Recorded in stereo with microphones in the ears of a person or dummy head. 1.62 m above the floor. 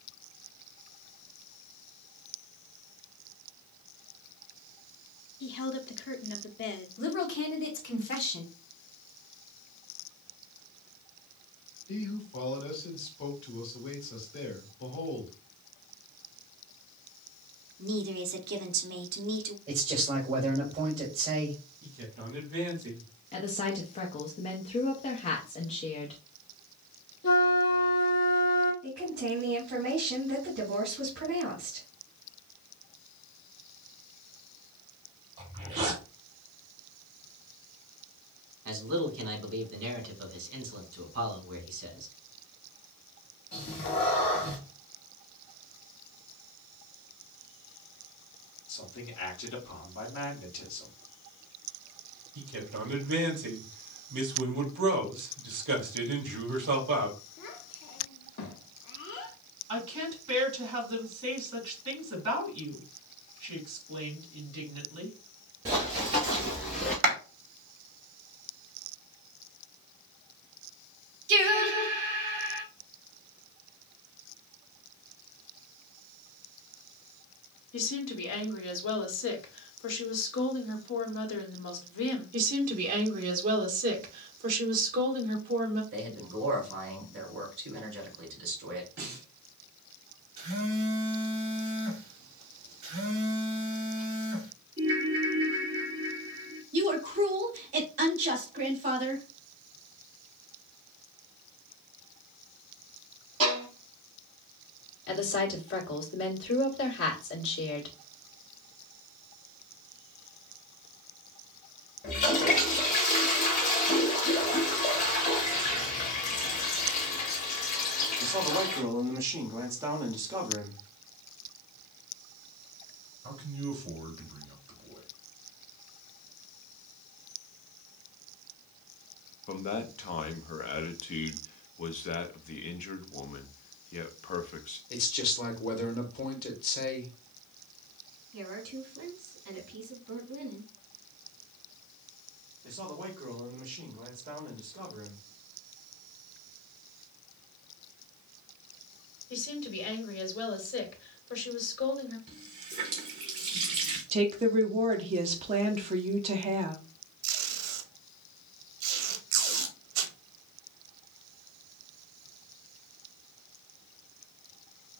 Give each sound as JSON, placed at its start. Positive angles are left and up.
{"t": 5.4, "sound": "a woman speaking", "side_deg": 55, "distance_m": 0.8}
{"t": 7.0, "sound": "a woman speaking", "side_deg": 60, "distance_m": 1.4}
{"t": 11.9, "sound": "a man speaking", "side_deg": 65, "distance_m": 1.9}
{"t": 17.8, "sound": "a woman speaking", "side_deg": -50, "distance_m": 0.9}
{"t": 19.7, "sound": "a man speaking", "side_deg": -40, "distance_m": 2.5}
{"t": 21.8, "sound": "a man speaking", "side_deg": -60, "distance_m": 2.0}
{"t": 23.3, "sound": "a woman speaking", "side_deg": 30, "distance_m": 0.8}
{"t": 27.2, "sound": "a flute", "side_deg": 65, "distance_m": 1.1}
{"t": 28.8, "sound": "a woman speaking", "side_deg": -55, "distance_m": 2.5}
{"t": 35.4, "sound": "a zipper", "side_deg": -25, "distance_m": 2.5}
{"t": 38.6, "sound": "a man speaking", "side_deg": -60, "distance_m": 2.0}
{"t": 43.5, "sound": "a cat meowing", "side_deg": 45, "distance_m": 1.2}
{"t": 48.7, "sound": "a man speaking", "side_deg": 90, "distance_m": 1.3}
{"t": 52.4, "sound": "a man speaking", "side_deg": -65, "distance_m": 3.0}
{"t": 57.4, "sound": "a child speaking", "side_deg": 60, "distance_m": 1.3}
{"t": 59.7, "sound": "a woman speaking", "side_deg": -30, "distance_m": 3.0}
{"t": 65.7, "sound": "running footsteps", "side_deg": -15, "distance_m": 1.7}
{"t": 67.0, "sound": "a clap", "side_deg": -45, "distance_m": 1.1}
{"t": 71.3, "sound": "singing", "side_deg": -45, "distance_m": 3.0}
{"t": 77.7, "sound": "a woman speaking", "side_deg": 65, "distance_m": 1.2}
{"t": 82.3, "sound": "a woman speaking", "side_deg": -45, "distance_m": 1.3}
{"t": 85.9, "sound": "a man speaking", "side_deg": -60, "distance_m": 3.0}
{"t": 89.0, "sound": "a snare drum", "side_deg": -60, "distance_m": 3.0}
{"t": 90.4, "sound": "a phone buzzing", "side_deg": -35, "distance_m": 3.0}
{"t": 94.8, "sound": "a ringtone", "side_deg": -35, "distance_m": 1.8}
{"t": 96.7, "sound": "a woman speaking", "side_deg": -40, "distance_m": 2.5}
{"t": 103.4, "sound": "a violin", "side_deg": -30, "distance_m": 2.0}
{"t": 105.1, "sound": "a woman speaking", "side_deg": 75, "distance_m": 1.8}
{"t": 112.0, "sound": "a toilet flushing", "side_deg": 40, "distance_m": 1.2}
{"t": 118.2, "sound": "a man speaking", "side_deg": -20, "distance_m": 1.1}
{"t": 123.2, "sound": "a man speaking", "side_deg": -30, "distance_m": 3.0}
{"t": 129.5, "sound": "a man speaking", "side_deg": 40, "distance_m": 0.6}
{"t": 134.9, "sound": "a man speaking", "side_deg": 50, "distance_m": 1.1}
{"t": 138.3, "sound": "a woman speaking", "side_deg": -55, "distance_m": 2.5}
{"t": 142.6, "sound": "a man speaking", "side_deg": -45, "distance_m": 1.5}
{"t": 149.3, "sound": "a woman speaking", "side_deg": 65, "distance_m": 1.7}
{"t": 152.3, "sound": "a running tap", "side_deg": -20, "distance_m": 0.7}
{"t": 154.1, "sound": "a woman speaking", "side_deg": -35, "distance_m": 0.6}
{"t": 157.2, "sound": "tape being pulled", "side_deg": -80, "distance_m": 0.9}